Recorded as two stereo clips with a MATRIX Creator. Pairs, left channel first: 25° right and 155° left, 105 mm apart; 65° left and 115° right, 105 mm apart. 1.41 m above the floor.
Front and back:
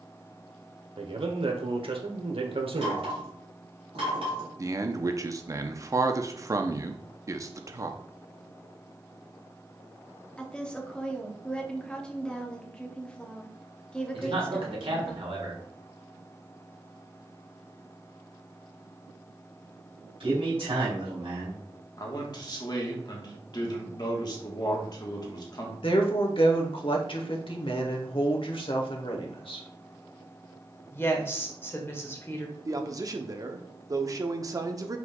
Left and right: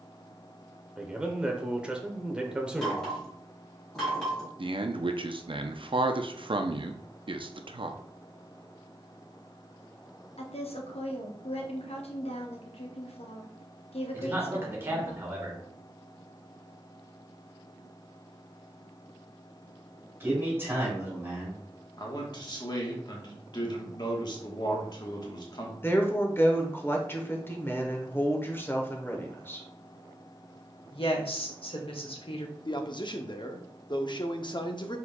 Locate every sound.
1.0 s a man speaking: 170° left, 0.8 m
2.8 s knocking: 150° left, 2.5 m
4.6 s a man speaking: 145° right, 0.5 m
10.4 s a woman speaking: 60° left, 0.7 m
14.1 s a man speaking: straight behind, 1.6 m
20.2 s a man speaking: straight behind, 2.5 m
22.0 s a man speaking: 25° left, 1.2 m
25.8 s a woman speaking: straight ahead, 0.8 m
30.9 s a woman speaking: 45° left, 1.1 m
32.6 s a man speaking: 105° left, 0.6 m